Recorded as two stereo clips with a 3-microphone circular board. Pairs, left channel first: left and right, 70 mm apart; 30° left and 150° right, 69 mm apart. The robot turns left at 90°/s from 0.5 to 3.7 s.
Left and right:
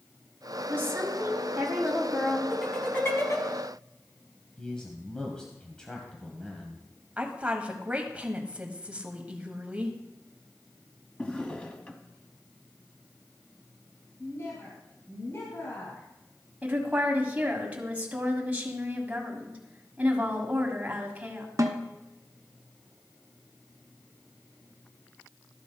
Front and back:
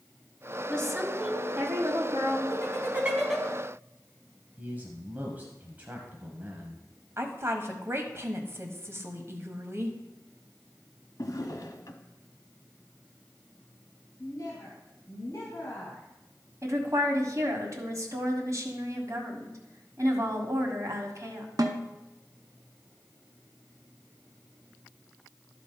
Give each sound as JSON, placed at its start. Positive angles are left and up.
{"t": 0.7, "sound": "a woman speaking", "azimuth_deg": -40, "distance_m": 1.7}
{"t": 2.5, "sound": "laughter", "azimuth_deg": -170, "distance_m": 2.5}
{"t": 4.6, "sound": "a man speaking", "azimuth_deg": 160, "distance_m": 1.1}
{"t": 7.2, "sound": "a woman speaking", "azimuth_deg": -150, "distance_m": 1.1}
{"t": 11.2, "sound": "a drawer", "azimuth_deg": 20, "distance_m": 1.0}
{"t": 14.2, "sound": "a woman speaking", "azimuth_deg": 50, "distance_m": 2.5}
{"t": 16.6, "sound": "a woman speaking", "azimuth_deg": -150, "distance_m": 1.5}
{"t": 21.6, "sound": "a snare drum", "azimuth_deg": -130, "distance_m": 0.9}